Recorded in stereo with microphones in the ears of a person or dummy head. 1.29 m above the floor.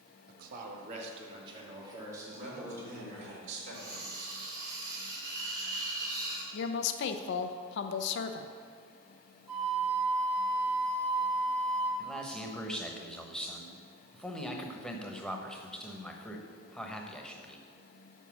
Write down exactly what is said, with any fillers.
A cloud rested on General Harrison. Rebels in your hands. Your most faithful, humble servant. At last the Emperor said to his eldest son, "If only I could prevent those robbers from stealing my fruit, how happy I should be."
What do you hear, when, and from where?
0.3 s a man speaking: 60° right (ahead or behind), 1.4 m; by 3.2 s 15° right (ahead or behind), 3.5 m
2.2 s a man speaking: 45° right (ahead or behind), 3.5 m
3.7 s cutlery clinking: 25° right (ahead or behind), 4 m
6.5 s a woman speaking: 70° left (ahead or behind), 0.6 m
9.5 s a flute: 60° right (ahead or behind), 3.5 m
12.0 s a man speaking: 5° left (ahead or behind), 1.0 m